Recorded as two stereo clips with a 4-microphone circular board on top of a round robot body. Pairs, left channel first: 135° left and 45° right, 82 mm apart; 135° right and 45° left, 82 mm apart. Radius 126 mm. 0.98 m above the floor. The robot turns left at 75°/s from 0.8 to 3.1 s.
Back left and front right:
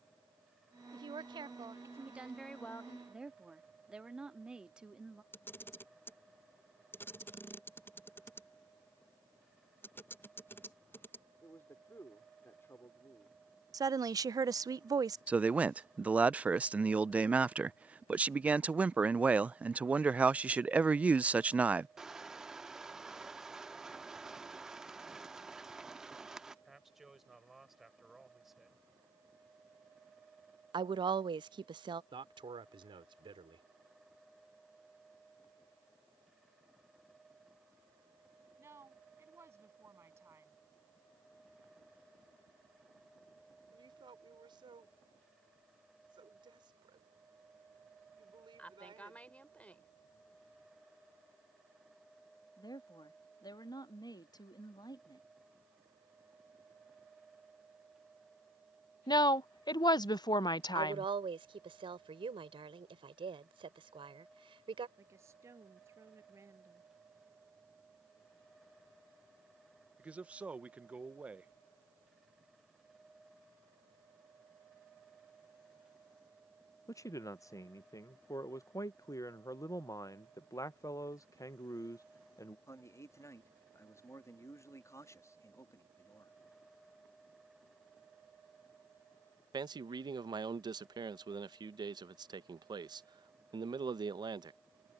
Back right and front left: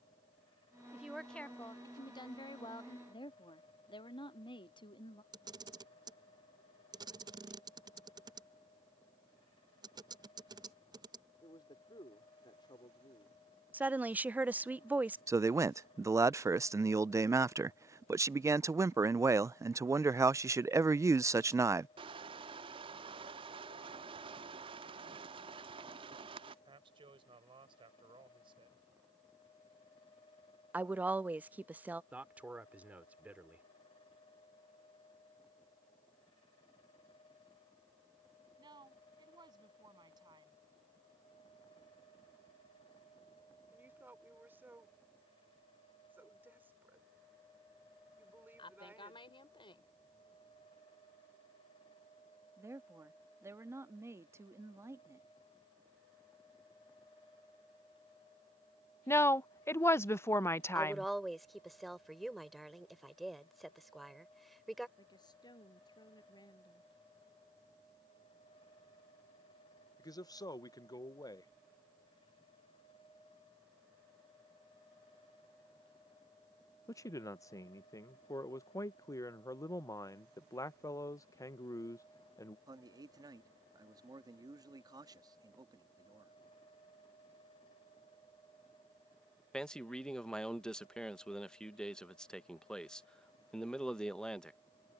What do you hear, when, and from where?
0.9 s a woman speaking: 25° right; by 3.0 s straight behind
3.1 s a woman speaking: 125° right
5.3 s a camera shutter: 70° left
11.4 s a man speaking: 165° right
13.7 s a woman speaking: 20° right
15.3 s a man speaking: 20° left
22.0 s crushing: 40° left
26.6 s a man speaking: 40° left
30.7 s a woman speaking: 25° right
32.1 s a man speaking: 30° right
38.6 s a woman speaking: 15° left
43.7 s a woman speaking: 20° right
48.6 s a woman speaking: 150° right
52.6 s a woman speaking: 100° left
59.1 s a woman speaking: 165° left
60.8 s a woman speaking: 45° right
65.0 s a woman speaking: 100° right
70.0 s a man speaking: 115° right
76.9 s a man speaking: straight behind
82.7 s a man speaking: 80° left
89.5 s a man speaking: 55° right